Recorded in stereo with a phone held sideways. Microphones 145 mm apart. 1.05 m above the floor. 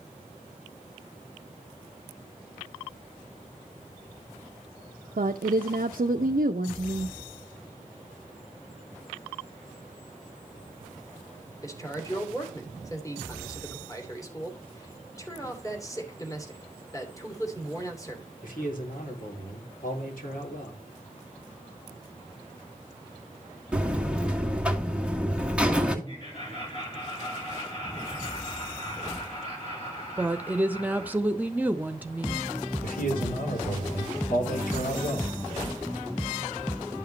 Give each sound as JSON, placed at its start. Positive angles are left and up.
{"t": 5.2, "sound": "a woman speaking", "side_deg": -70, "distance_m": 0.5}
{"t": 11.6, "sound": "a man speaking", "side_deg": 20, "distance_m": 2.5}
{"t": 18.4, "sound": "a man speaking", "side_deg": 70, "distance_m": 3.0}
{"t": 23.7, "sound": "a buzzer", "side_deg": -5, "distance_m": 1.7}
{"t": 26.1, "sound": "laughter", "side_deg": 40, "distance_m": 1.7}
{"t": 30.2, "sound": "a woman speaking", "side_deg": -10, "distance_m": 1.0}
{"t": 32.8, "sound": "a man speaking", "side_deg": 75, "distance_m": 4.0}